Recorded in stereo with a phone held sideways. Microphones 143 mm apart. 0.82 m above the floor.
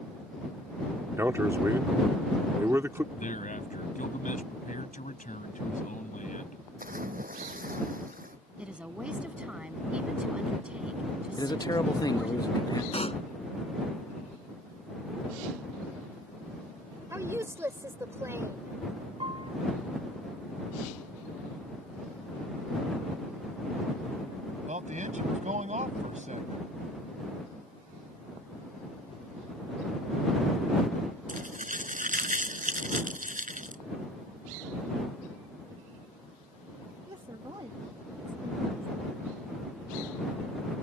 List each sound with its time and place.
1.2 s a man speaking: 15° right (ahead or behind)
3.1 s a man speaking: 65° left (ahead or behind)
6.8 s a splash: 75° right (ahead or behind)
8.6 s a woman speaking: 10° right (ahead or behind)
11.4 s a man speaking: 30° left (ahead or behind)
12.9 s a pop: 45° left (ahead or behind)
17.1 s a woman speaking: 20° right (ahead or behind)
19.2 s a piano: 40° right (ahead or behind)
24.7 s a man speaking: 60° right (ahead or behind)
31.3 s crumpling: 70° right (ahead or behind)
37.1 s a woman speaking: 35° right (ahead or behind)